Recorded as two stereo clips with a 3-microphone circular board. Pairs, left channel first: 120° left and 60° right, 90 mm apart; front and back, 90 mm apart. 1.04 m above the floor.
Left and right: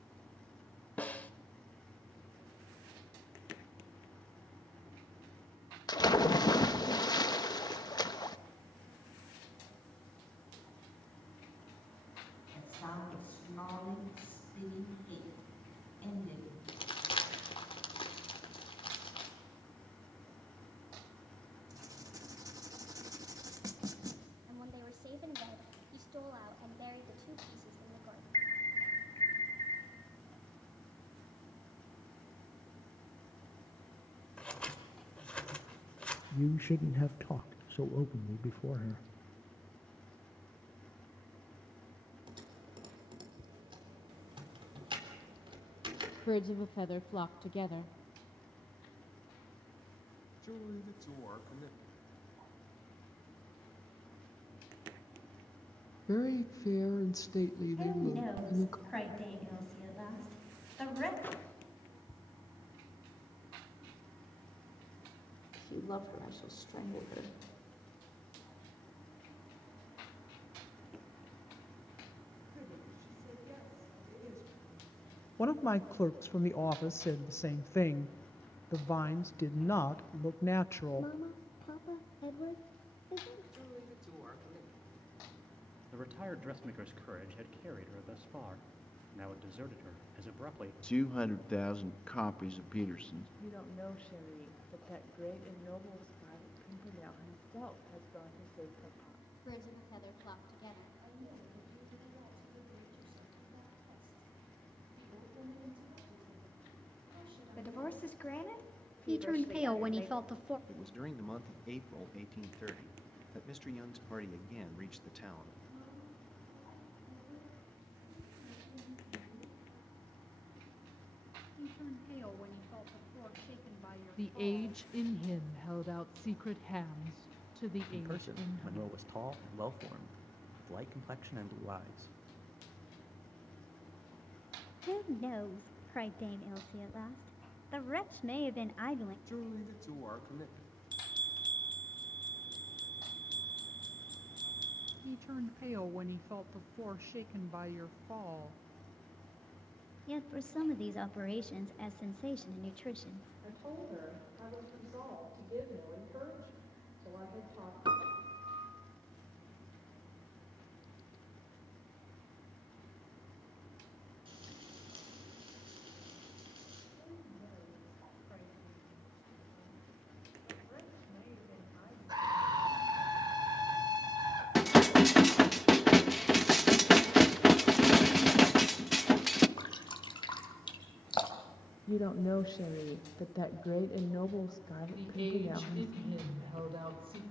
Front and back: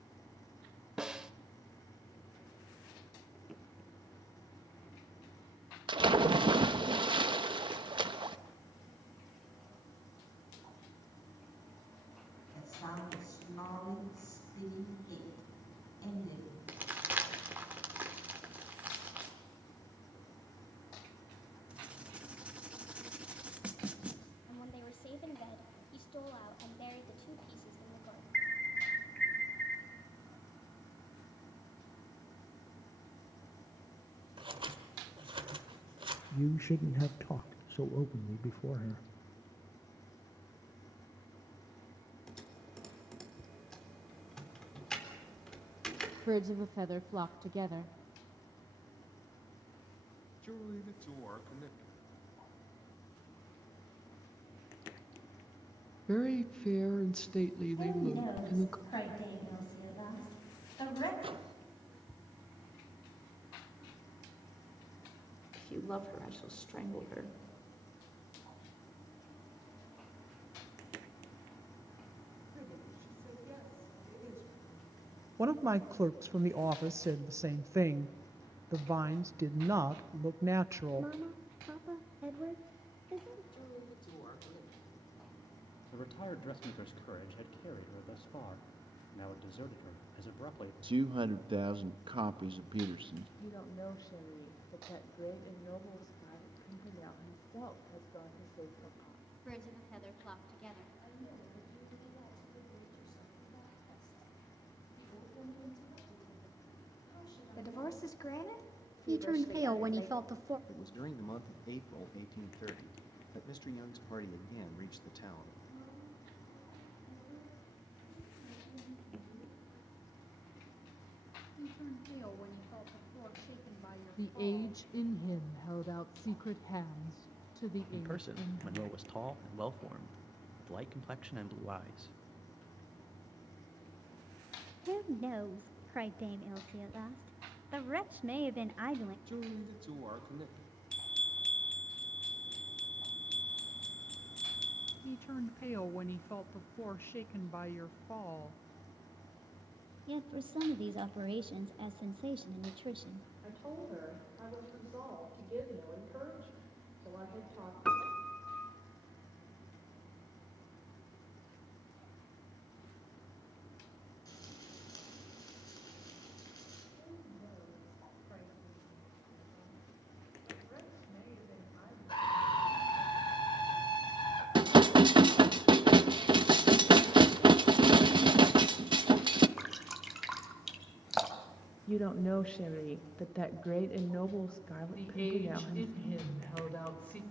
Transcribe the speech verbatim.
sound of snoring, spinning head, and then and when they were safe in bed, he stole out and buried the two pieces in the garden. You shouldn't have talked so openly before her. Birds of a feather flock together. Julie the door commitment. Very fair and stately they look. No, in the... cried David Elsie at last. The wretch! If you love her, I shall strangle her. One of my clerks from the office said the same thing. The vines did not look natural. Mama, Papa, Edward, isn't Julie the door commitment? The retired dressmaker's courage had carried her thus far. Now it deserted her as abruptly. Two hundred thousand copies of Peterson. You don't know, Cherie, but that great and noble Scarlet Pimpernel himself has gone to save Papa. Birds of a feather flock together. I know, but you didn't want to devote yourself to that quest. The old woman interrupted him. How should I? The divorce is granted? He turned pale when he felt the force. It was during the month of April, eighteen thirty, that Mister Young's party again reached the town. He turned pale when he felt the force taken by your The fall. Age in him held out secret hands to the in age person, in her. Monroe was tall and well-formed, with light complexion and blue eyes. Who knows? Cried Dame Elsie at last. The wretch may have been idling. Julie the door commitment. He turned pale when he felt the floor shaken by your fall. Yet for some of these operations as sensation and nutrition. I told her I was resolved to give no encouragement, so I had talked. You don't know, Cherie, but that great and noble Scarlet Pimpernel in him held out secret.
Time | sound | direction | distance
1.0 | a snare drum | 115° left | 0.8 m
5.9 | a splash | 160° left | 0.9 m
12.5 | a woman speaking | 45° left | 9.5 m
16.7 | crumpling | 110° left | 3 m
21.7 | writing | 105° right | 2.0 m
24.5 | a woman speaking | 20° right | 1.8 m
28.3 | an alarm | 75° left | 3.5 m
34.4 | scissors | 165° right | 1.8 m
36.3 | a man speaking | 55° left | 0.6 m
42.3 | typing on a keyboard | 85° right | 3.5 m
46.3 | a woman speaking | 135° left | 0.5 m
50.4 | a man speaking | 75° left | 1.7 m
56.1 | a woman speaking | 80° left | 1.1 m
57.8 | a woman speaking | 35° left | 7 m
61.2 | a microwave | 175° right | 0.6 m
65.5 | a woman speaking | 80° left | 2.5 m
72.5 | a woman speaking | 120° right | 7 m
75.4 | a woman speaking | 155° left | 0.9 m
81.0 | a woman speaking | 110° left | 0.9 m
83.5 | a man speaking | 20° left | 3.5 m
85.9 | a man speaking | 15° left | 1.8 m
90.8 | a man speaking | 165° right | 1.0 m
93.4 | a woman speaking | 40° left | 1.9 m
99.5 | a woman speaking | 80° left | 2.5 m
101.0 | a woman speaking | 40° right | 7 m
107.6 | a woman speaking | 45° left | 2.5 m
109.1 | a woman speaking | 140° right | 1.0 m
110.7 | a man speaking | 30° left | 1.6 m
115.7 | a woman speaking | 10° right | 7.5 m
121.6 | a woman speaking | 50° left | 2.5 m
124.2 | a woman speaking | 35° left | 0.6 m
127.9 | a man speaking | 105° right | 0.8 m
134.9 | a woman speaking | 150° left | 0.6 m
139.3 | a man speaking | 170° left | 2 m
140.9 | a bell | 80° right | 1.4 m
145.0 | a woman speaking | 40° right | 0.6 m
150.1 | a woman speaking | 160° right | 1.1 m
153.4 | a woman speaking | 115° right | 4 m
157.8 | a piano | 80° right | 2.0 m
164.2 | frying | 45° right | 7.5 m
167.0 | a woman speaking | 55° left | 6.5 m
172.1 | a scream | 20° right | 5 m
174.6 | dishes clattering | 150° right | 0.6 m
179.6 | dripping | 90° left | 2 m
181.9 | a woman speaking | 80° left | 1.1 m
184.9 | a woman speaking | 75° right | 4 m